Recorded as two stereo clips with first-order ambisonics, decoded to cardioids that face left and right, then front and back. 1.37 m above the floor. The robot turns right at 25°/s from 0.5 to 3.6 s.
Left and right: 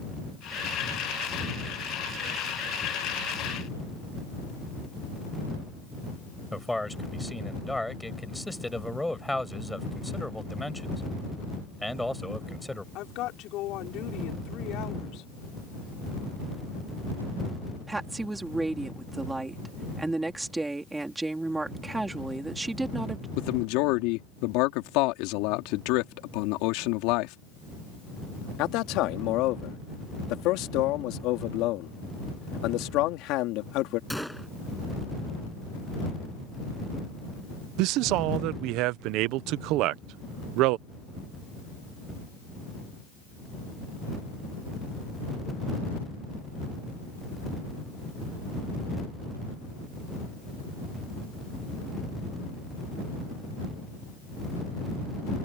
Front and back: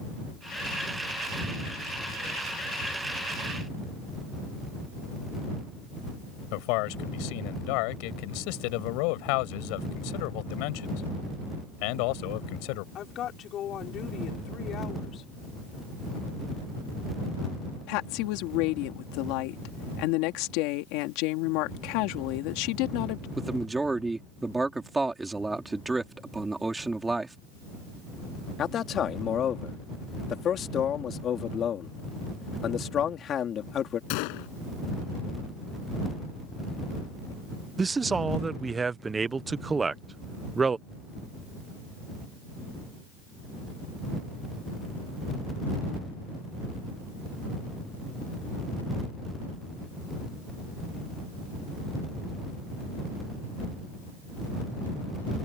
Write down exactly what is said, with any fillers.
So far as could be seen in the dark, it consisted of a row of houses of considerable dimensions, and also of considerable... I've got to go on duty in three hours. Patsy was radiant with delight, and the next day Aunt Jane remarked casually that she did not have... With the majority, the bark of thought is allowed to drift upon the ocean of life. At that time, moreover, the first storm was overblown, and the strong hand of outward... This is all that we have been able to collect. Rel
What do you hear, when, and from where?
6.5 s a man speaking: straight ahead
12.9 s a woman speaking: 50° left
17.9 s a woman speaking: 10° right
23.4 s a man speaking: 100° left
28.6 s a man speaking: 60° left
34.1 s a gunshot: straight ahead
37.8 s a man speaking: 105° right